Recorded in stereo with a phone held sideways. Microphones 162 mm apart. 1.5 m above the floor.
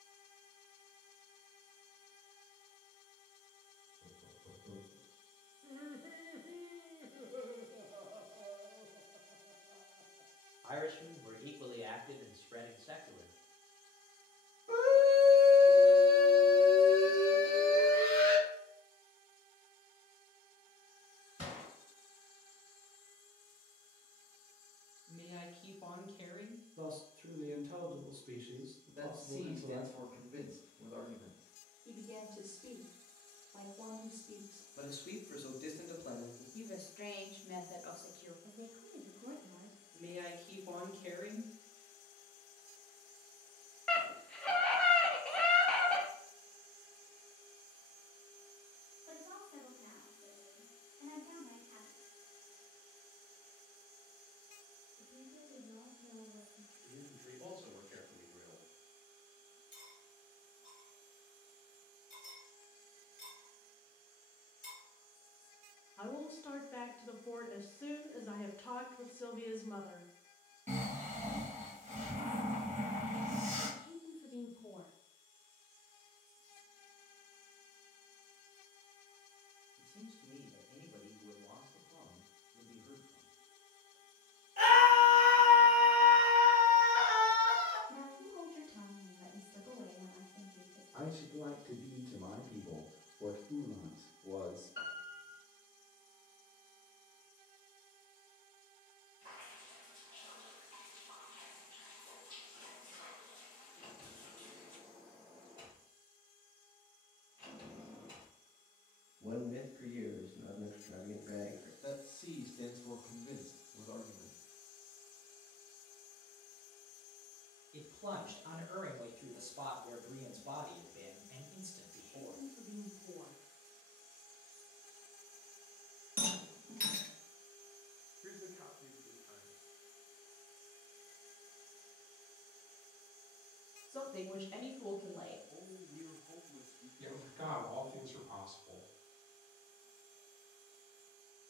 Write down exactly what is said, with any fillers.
Irishmen were equally active in spreading secularism. May I keep on caring? Thus, truly intelligible species. That C stands for convinced with argument. He began to speak, like one who speaks. But to speak for so distant a planet. You've a strange method of secure. And they call it the great one. May I keep on caring? But it's all settled now, and I'm downright happy. The people did not know what the infantry also were carefully drilled. I will start back to the fort as soon as I have talked with Sylvia's mother. I hate them for being poor. It seems to me that anybody who had lost the plum would be hurt from it. Now you hold your tongue and let me slip away when I think you could. I should like to be to my people what Ulant was. One myth per year is not an extravagant brag. That C stands for convinced with argument. It plunged unerringly through the spot where Brienne's body had been an instant before. Thank you for being poor. Here's the copy of the time. Something which any fool can lay. Only near hopeless. Yet with God all things are possible.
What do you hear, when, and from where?
4.0 s laughter: 70° right (ahead or behind), 1.7 m
5.6 s laughter: 30° right (ahead or behind), 0.5 m
10.6 s a man speaking: 25° right (ahead or behind), 0.7 m
14.7 s a scream: 75° right (ahead or behind), 1.3 m
21.4 s a gunshot: 45° right (ahead or behind), 1.9 m
25.1 s a woman speaking: 30° left (ahead or behind), 0.7 m
26.8 s a man speaking: 60° right (ahead or behind), 0.7 m
28.9 s a man speaking: 60° right (ahead or behind), 1.3 m
31.9 s a woman speaking: 10° right (ahead or behind), 0.8 m
34.8 s a man speaking: 75° left (ahead or behind), 0.6 m
36.5 s a woman speaking: 80° left, 0.5 m
38.4 s a woman speaking: 70° right (ahead or behind), 0.5 m
39.9 s a woman speaking: 50° right (ahead or behind), 1.1 m
43.9 s a scream: 5° left (ahead or behind), 0.7 m
49.1 s a woman speaking: 40° right (ahead or behind), 1.2 m
55.0 s a woman speaking: 75° right (ahead or behind), 1.3 m
56.8 s a man speaking: 80° right, 1.6 m
59.7 s cutlery clinking: 25° right (ahead or behind), 1.1 m
66.0 s a woman speaking: 10° left (ahead or behind), 0.6 m
70.7 s snoring: 45° right (ahead or behind), 0.8 m
73.7 s a woman speaking: 25° left (ahead or behind), 0.7 m
79.8 s a man speaking: 35° right (ahead or behind), 1.1 m
84.6 s a scream: 70° right (ahead or behind), 1.7 m
87.9 s a woman speaking: 65° right (ahead or behind), 1.6 m
90.9 s a man speaking: 15° right (ahead or behind), 0.8 m
94.8 s a piano: 35° right (ahead or behind), 1.5 m
99.2 s dripping: 30° right (ahead or behind), 1.1 m
103.8 s a sliding door: 30° right (ahead or behind), 1.0 m
109.2 s a man speaking: 75° right (ahead or behind), 2.0 m
111.8 s a man speaking: 30° left (ahead or behind), 0.5 m
117.7 s a man speaking: 70° right (ahead or behind), 0.7 m
122.0 s a woman speaking: 70° right (ahead or behind), 1.5 m
126.2 s a rattle: 60° right (ahead or behind), 0.6 m
128.2 s a man speaking: 15° right (ahead or behind), 0.6 m
133.9 s a woman speaking: 10° left (ahead or behind), 0.9 m
135.5 s a man speaking: 65° right (ahead or behind), 1.2 m
137.0 s a man speaking: 65° right (ahead or behind), 1.7 m